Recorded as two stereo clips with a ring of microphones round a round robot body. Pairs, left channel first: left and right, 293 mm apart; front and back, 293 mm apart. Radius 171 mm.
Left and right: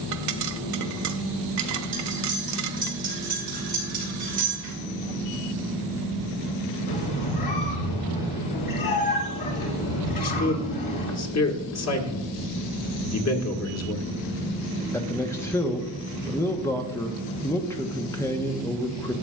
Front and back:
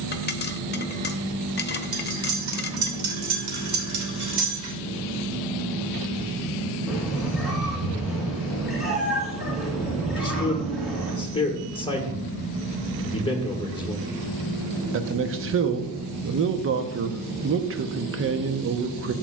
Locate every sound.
0.1 s a pop: 60° right, 0.8 m
1.9 s cutlery clinking: 155° right, 2.5 m
6.9 s a squeak: 90° left, 2.5 m
10.2 s a man speaking: 70° left, 1.4 m
14.9 s a man speaking: 165° left, 0.9 m